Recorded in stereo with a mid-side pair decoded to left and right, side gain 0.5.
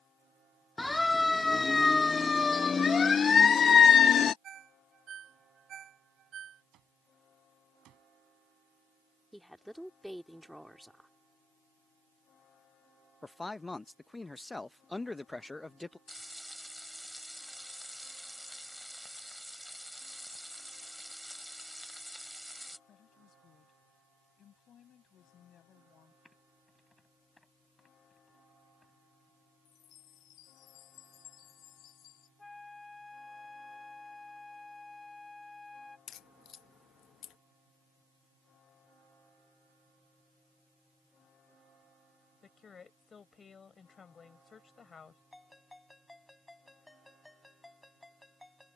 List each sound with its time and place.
0.8 s a siren: 10° left; by 4.3 s 55° left
4.4 s a ringtone: 55° right
6.7 s an alarm clock: 70° right
9.3 s a woman speaking: straight ahead
13.2 s a man speaking: 15° left
16.1 s frying: straight ahead
22.9 s a woman speaking: 55° left
26.2 s typing on a keyboard: 30° left
29.6 s a chime: 65° left
32.4 s a flute: 15° left
36.1 s a crack: 55° left
42.4 s a woman speaking: 35° left
45.3 s a ringtone: 10° left